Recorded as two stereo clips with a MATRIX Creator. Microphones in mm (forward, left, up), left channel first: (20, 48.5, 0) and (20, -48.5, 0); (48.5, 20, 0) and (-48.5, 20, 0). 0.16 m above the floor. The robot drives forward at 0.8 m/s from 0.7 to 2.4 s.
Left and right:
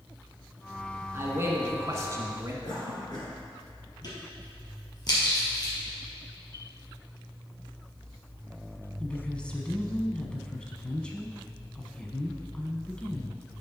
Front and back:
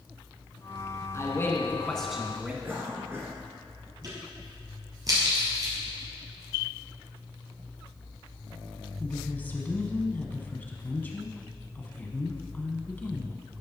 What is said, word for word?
I waited the question greatly. Because Sir Dindon had the first adventure of Hidden on the Beginning.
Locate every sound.
1.1 s a man speaking: 40° right, 1.4 m; by 2.5 s 115° right, 1.2 m
2.6 s a cough: 115° left, 2.5 m
4.0 s a crack: 130° left, 2.5 m
9.0 s a woman speaking: 30° left, 1.0 m